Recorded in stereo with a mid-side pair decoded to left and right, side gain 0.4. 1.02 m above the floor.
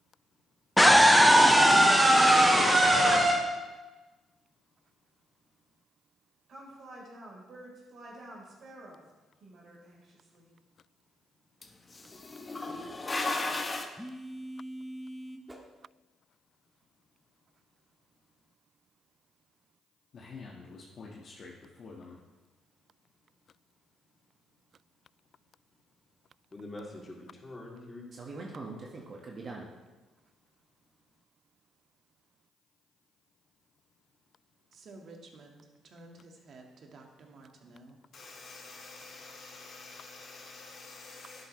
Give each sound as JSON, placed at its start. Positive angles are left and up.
{"t": 0.8, "sound": "a scream", "azimuth_deg": 5, "distance_m": 1.1}
{"t": 6.5, "sound": "a woman speaking", "azimuth_deg": -65, "distance_m": 4.0}
{"t": 11.6, "sound": "a toilet flushing", "azimuth_deg": 25, "distance_m": 1.1}
{"t": 14.0, "sound": "a phone buzzing", "azimuth_deg": 0, "distance_m": 0.9}
{"t": 15.5, "sound": "a whoosh", "azimuth_deg": -20, "distance_m": 1.6}
{"t": 20.1, "sound": "a man speaking", "azimuth_deg": 55, "distance_m": 1.4}
{"t": 26.5, "sound": "a man speaking", "azimuth_deg": 25, "distance_m": 3.0}
{"t": 28.1, "sound": "a man speaking", "azimuth_deg": -50, "distance_m": 1.4}
{"t": 34.7, "sound": "a woman speaking", "azimuth_deg": -60, "distance_m": 1.6}
{"t": 38.1, "sound": "a buzzer", "azimuth_deg": 55, "distance_m": 3.0}